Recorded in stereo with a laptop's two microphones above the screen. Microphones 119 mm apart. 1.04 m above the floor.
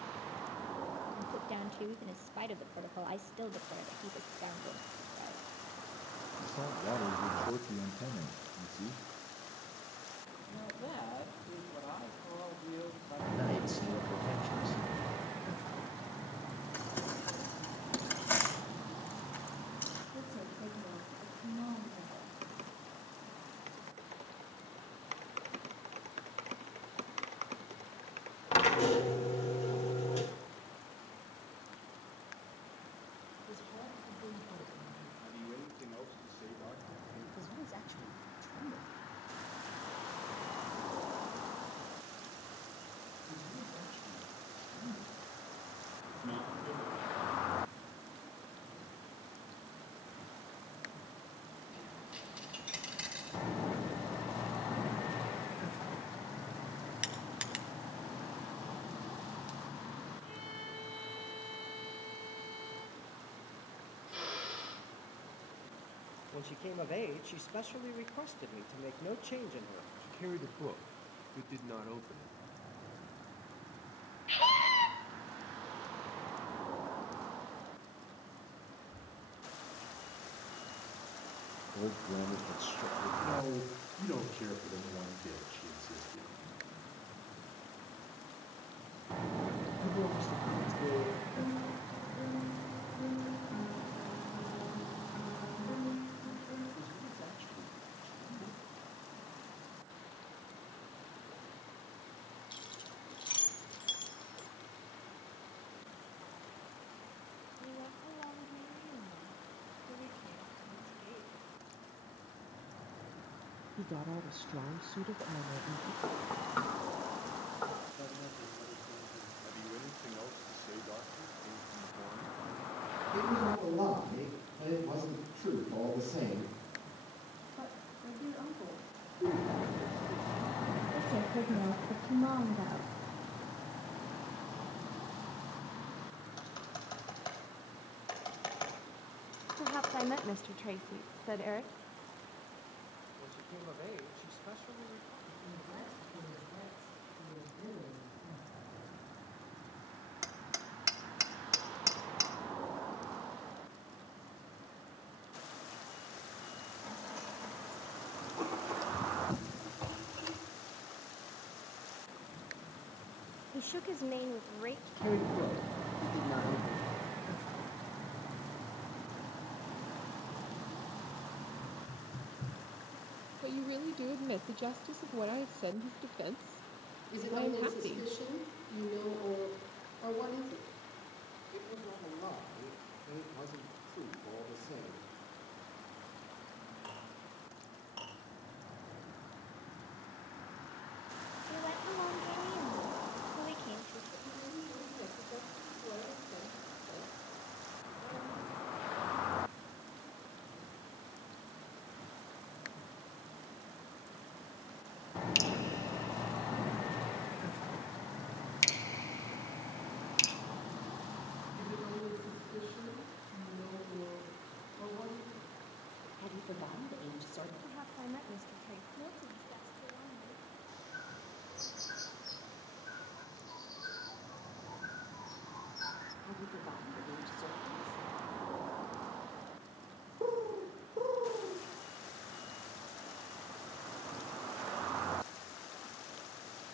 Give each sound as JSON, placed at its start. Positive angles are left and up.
{"t": 1.2, "sound": "a woman speaking", "side_deg": -60, "distance_m": 0.6}
{"t": 6.4, "sound": "a man speaking", "side_deg": 30, "distance_m": 0.7}
{"t": 10.5, "sound": "a man speaking", "side_deg": 45, "distance_m": 2.0}
{"t": 13.2, "sound": "a man speaking", "side_deg": 0, "distance_m": 6.0}
{"t": 16.7, "sound": "crumpling", "side_deg": 20, "distance_m": 2.5}
{"t": 20.1, "sound": "a woman speaking", "side_deg": -70, "distance_m": 2.5}
{"t": 22.4, "sound": "typing on a keyboard", "side_deg": -70, "distance_m": 0.5}
{"t": 28.5, "sound": "a drill", "side_deg": 65, "distance_m": 1.7}
{"t": 33.5, "sound": "a woman speaking", "side_deg": 60, "distance_m": 5.5}
{"t": 35.2, "sound": "a man speaking", "side_deg": 20, "distance_m": 1.4}
{"t": 37.4, "sound": "a man speaking", "side_deg": 25, "distance_m": 1.3}
{"t": 43.3, "sound": "a man speaking", "side_deg": -60, "distance_m": 7.0}
{"t": 46.1, "sound": "a man speaking", "side_deg": -75, "distance_m": 7.0}
{"t": 51.7, "sound": "a dropped coin", "side_deg": -10, "distance_m": 2.5}
{"t": 57.0, "sound": "crushing", "side_deg": -10, "distance_m": 1.5}
{"t": 60.2, "sound": "a violin", "side_deg": -80, "distance_m": 3.5}
{"t": 64.1, "sound": "a drill", "side_deg": -10, "distance_m": 6.0}
{"t": 66.3, "sound": "a man speaking", "side_deg": 80, "distance_m": 0.8}
{"t": 70.0, "sound": "a man speaking", "side_deg": -20, "distance_m": 0.7}
{"t": 74.3, "sound": "a scream", "side_deg": 75, "distance_m": 2.0}
{"t": 78.8, "sound": "a child speaking", "side_deg": 20, "distance_m": 0.9}
{"t": 81.8, "sound": "a man speaking", "side_deg": 70, "distance_m": 0.6}
{"t": 83.2, "sound": "a man speaking", "side_deg": 5, "distance_m": 2.5}
{"t": 89.7, "sound": "a man speaking", "side_deg": 60, "distance_m": 1.7}
{"t": 91.4, "sound": "a piano", "side_deg": 15, "distance_m": 9.0}
{"t": 96.8, "sound": "a man speaking", "side_deg": 60, "distance_m": 3.0}
{"t": 102.5, "sound": "keys jangling", "side_deg": 40, "distance_m": 1.1}
{"t": 107.6, "sound": "a woman speaking", "side_deg": 75, "distance_m": 1.8}
{"t": 113.8, "sound": "a woman speaking", "side_deg": -50, "distance_m": 0.6}
{"t": 116.0, "sound": "knocking", "side_deg": 15, "distance_m": 6.0}
{"t": 118.0, "sound": "a man speaking", "side_deg": 70, "distance_m": 1.8}
{"t": 119.4, "sound": "a man speaking", "side_deg": -20, "distance_m": 0.9}
{"t": 123.1, "sound": "a man speaking", "side_deg": -65, "distance_m": 8.5}
{"t": 127.6, "sound": "a woman speaking", "side_deg": -35, "distance_m": 3.0}
{"t": 130.9, "sound": "a woman speaking", "side_deg": -35, "distance_m": 1.2}
{"t": 136.4, "sound": "typing on a keyboard", "side_deg": 40, "distance_m": 5.0}
{"t": 139.6, "sound": "a woman speaking", "side_deg": 10, "distance_m": 0.8}
{"t": 143.2, "sound": "a man speaking", "side_deg": -35, "distance_m": 1.4}
{"t": 145.3, "sound": "a woman speaking", "side_deg": -30, "distance_m": 4.0}
{"t": 150.2, "sound": "hammering", "side_deg": -25, "distance_m": 0.5}
{"t": 156.8, "sound": "a rattle", "side_deg": -20, "distance_m": 3.0}
{"t": 158.4, "sound": "writing", "side_deg": -25, "distance_m": 1.0}
{"t": 163.5, "sound": "a woman speaking", "side_deg": 15, "distance_m": 0.5}
{"t": 164.9, "sound": "a man speaking", "side_deg": 30, "distance_m": 2.5}
{"t": 171.6, "sound": "knocking", "side_deg": 55, "distance_m": 3.0}
{"t": 173.4, "sound": "a woman speaking", "side_deg": -50, "distance_m": 0.5}
{"t": 177.1, "sound": "a woman speaking", "side_deg": 50, "distance_m": 2.5}
{"t": 181.5, "sound": "a man speaking", "side_deg": 70, "distance_m": 3.5}
{"t": 186.8, "sound": "a clink", "side_deg": -55, "distance_m": 6.0}
{"t": 191.5, "sound": "a woman speaking", "side_deg": 80, "distance_m": 0.8}
{"t": 194.1, "sound": "a woman speaking", "side_deg": 35, "distance_m": 4.5}
{"t": 205.3, "sound": "dripping", "side_deg": 25, "distance_m": 0.8}
{"t": 211.6, "sound": "a woman speaking", "side_deg": 15, "distance_m": 7.0}
{"t": 216.2, "sound": "a woman speaking", "side_deg": 60, "distance_m": 2.0}
{"t": 217.6, "sound": "a woman speaking", "side_deg": -25, "distance_m": 1.6}
{"t": 219.0, "sound": "a woman speaking", "side_deg": 45, "distance_m": 1.7}
{"t": 220.7, "sound": "a bird", "side_deg": 30, "distance_m": 0.9}
{"t": 226.2, "sound": "a woman speaking", "side_deg": 35, "distance_m": 2.5}
{"t": 230.2, "sound": "a bird", "side_deg": -85, "distance_m": 1.9}